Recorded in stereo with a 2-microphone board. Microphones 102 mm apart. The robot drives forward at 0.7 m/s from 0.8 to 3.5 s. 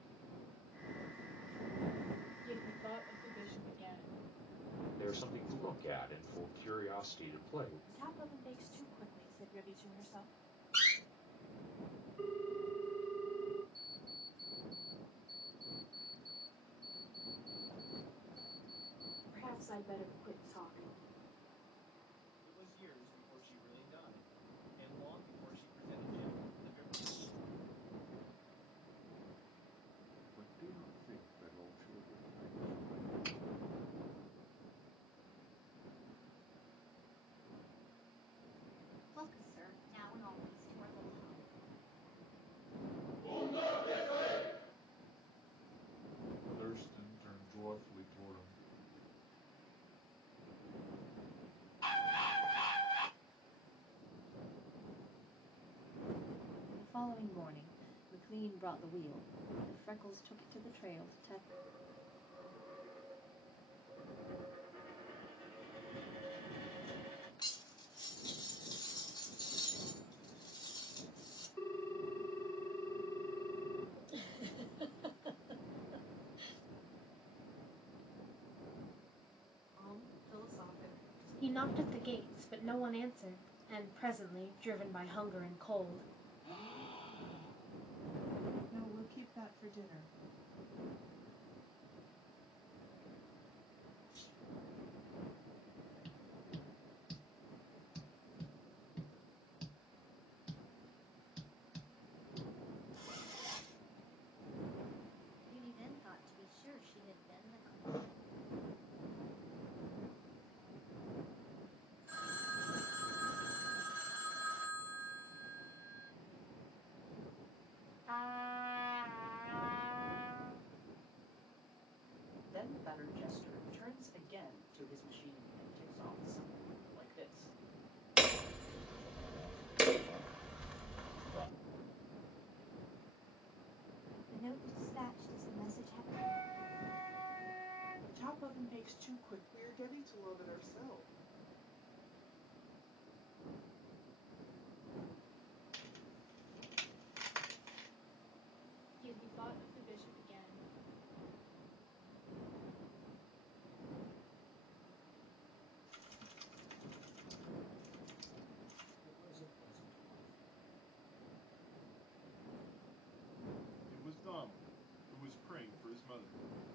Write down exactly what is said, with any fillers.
Yet he thought of the bishop again. There's something to look at and for curiosity to play. The top oven bakes too quickly, said Ribby to herself. Perhaps I'd better quit talking. It was years before she really died, and long before she presented Jim the dripper. But do you think that all children like welcome, sir, now and always to our little home. Thurston turned joyfully toward him. The following morning, McLean brought the wheel, and Freckles took it to the trail to test. He knocked at the gates, but no one answered, and presently, driven by hunger and cold. No, we'll keep that for dinner. Judy then thought to be sure she had been the cook. Then the battered jester turns again to his machine and ticks off something like this. The note dispatched as the message happened. The top oven bakes too quick. We are getting to love it ourselves. Yet he thought of the bishop again. It was a pleasant life. It was Donald, who was praying for his mother.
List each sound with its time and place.
2.4 s a woman speaking: 25° right (ahead or behind), 2.5 m; by 4.2 s 20° right (ahead or behind), 3 m
5.0 s a man speaking: 35° left (ahead or behind), 1.3 m
7.9 s a woman speaking: 10° left (ahead or behind), 1.4 m
10.7 s a door slam: 25° left (ahead or behind), 2.0 m
12.2 s a ringtone: 5° right (ahead or behind), 1.9 m
13.7 s an alarm clock: 10° left (ahead or behind), 1.4 m
19.3 s a woman speaking: 25° left (ahead or behind), 1.5 m
22.4 s a man speaking: 20° left (ahead or behind), 2 m
26.9 s a dropped coin: 5° right (ahead or behind), 1.5 m
30.3 s a man speaking: 30° right (ahead or behind), 0.7 m
33.2 s a finger snap: 20° right (ahead or behind), 3.5 m
39.1 s a woman speaking: 5° right (ahead or behind), 3 m
43.2 s a shout: 45° left (ahead or behind), 1.4 m
46.6 s a man speaking: 30° left (ahead or behind), 1.7 m
51.8 s a scream: 25° left (ahead or behind), 1.6 m
56.8 s a woman speaking: 20° left (ahead or behind), 0.6 m
61.5 s a dropped coin: 25° right (ahead or behind), 2 m
67.4 s cutlery clinking: 45° left (ahead or behind), 0.9 m
71.6 s a ringtone: 20° left (ahead or behind), 0.5 m
74.0 s a giggle: 50° right (ahead or behind), 0.9 m
79.8 s a woman speaking: 10° right (ahead or behind), 2.5 m
81.4 s a woman speaking: centre (ahead or behind), 0.8 m
86.4 s a gasp: 70° left (ahead or behind), 1.1 m
88.7 s a woman speaking: 35° right (ahead or behind), 1.5 m
94.2 s a clunk: 35° left (ahead or behind), 1.5 m
96.0 s tapping: 5° left (ahead or behind), 1.6 m
103.0 s a zipper: 30° right (ahead or behind), 3.5 m
105.5 s a woman speaking: 5° right (ahead or behind), 0.9 m
107.8 s a thud: 40° left (ahead or behind), 0.5 m
112.1 s a phone ringing: 20° right (ahead or behind), 1.9 m
118.1 s a trumpet: 20° right (ahead or behind), 1.4 m
122.5 s a woman speaking: 25° right (ahead or behind), 2.5 m
128.2 s hammering: 10° right (ahead or behind), 0.7 m
134.3 s a woman speaking: 5° left (ahead or behind), 3 m
136.1 s a flute: 35° right (ahead or behind), 1.6 m
138.1 s a woman speaking: 20° right (ahead or behind), 1.4 m
139.5 s a woman speaking: 45° left (ahead or behind), 1.0 m
145.7 s a crack: 30° right (ahead or behind), 1.1 m
149.0 s a woman speaking: centre (ahead or behind), 3 m
155.9 s typing on a keyboard: 85° right, 0.8 m
159.0 s a man speaking: 25° right (ahead or behind), 3 m
163.9 s a man speaking: centre (ahead or behind), 1.0 m